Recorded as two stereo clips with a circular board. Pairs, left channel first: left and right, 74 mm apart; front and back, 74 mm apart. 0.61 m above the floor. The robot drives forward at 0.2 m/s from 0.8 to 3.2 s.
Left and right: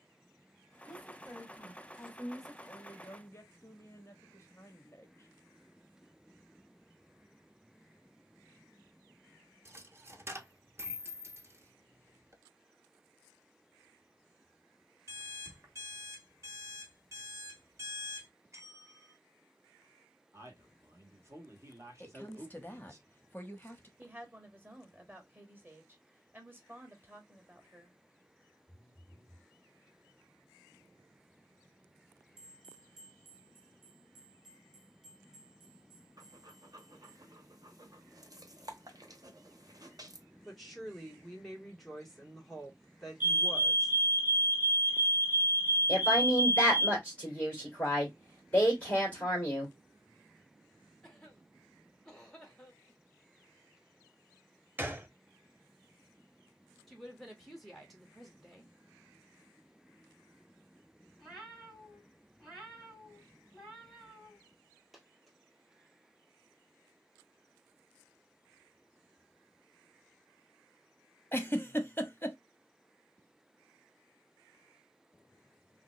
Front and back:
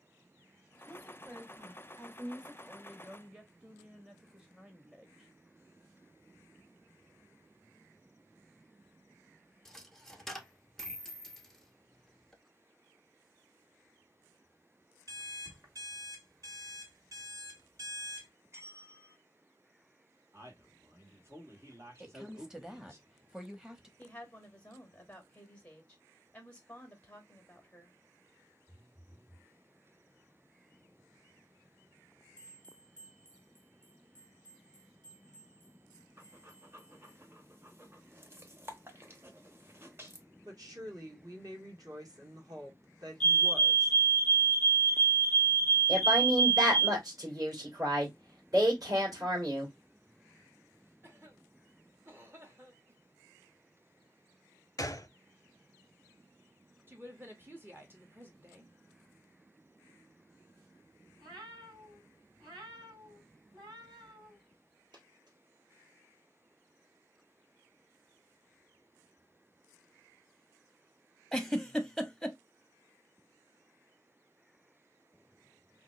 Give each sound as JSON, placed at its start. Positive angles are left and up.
{"t": 0.9, "sound": "a woman speaking", "azimuth_deg": 180, "distance_m": 2.0}
{"t": 2.6, "sound": "a woman speaking", "azimuth_deg": 95, "distance_m": 0.6}
{"t": 9.7, "sound": "a dropped coin", "azimuth_deg": -80, "distance_m": 0.6}
{"t": 15.1, "sound": "an alarm clock", "azimuth_deg": -140, "distance_m": 1.6}
{"t": 18.5, "sound": "a bell", "azimuth_deg": -130, "distance_m": 0.8}
{"t": 20.3, "sound": "a man speaking", "azimuth_deg": -135, "distance_m": 1.3}
{"t": 22.0, "sound": "a woman speaking", "azimuth_deg": 110, "distance_m": 0.8}
{"t": 24.0, "sound": "a woman speaking", "azimuth_deg": -60, "distance_m": 1.2}
{"t": 28.7, "sound": "a phone buzzing", "azimuth_deg": 155, "distance_m": 1.3}
{"t": 32.4, "sound": "a bell", "azimuth_deg": -175, "distance_m": 2.5}
{"t": 36.2, "sound": "breathing", "azimuth_deg": -120, "distance_m": 0.9}
{"t": 40.5, "sound": "a woman speaking", "azimuth_deg": 180, "distance_m": 1.7}
{"t": 43.2, "sound": "a fire alarm", "azimuth_deg": -80, "distance_m": 1.8}
{"t": 45.9, "sound": "a woman speaking", "azimuth_deg": 160, "distance_m": 2.0}
{"t": 51.0, "sound": "a cough", "azimuth_deg": 165, "distance_m": 0.9}
{"t": 54.8, "sound": "a gunshot", "azimuth_deg": -30, "distance_m": 0.6}
{"t": 56.9, "sound": "a woman speaking", "azimuth_deg": 180, "distance_m": 1.0}
{"t": 61.2, "sound": "a cat meowing", "azimuth_deg": 180, "distance_m": 2.0}
{"t": 64.9, "sound": "a dropped coin", "azimuth_deg": -175, "distance_m": 2.0}
{"t": 71.3, "sound": "a giggle", "azimuth_deg": 80, "distance_m": 0.7}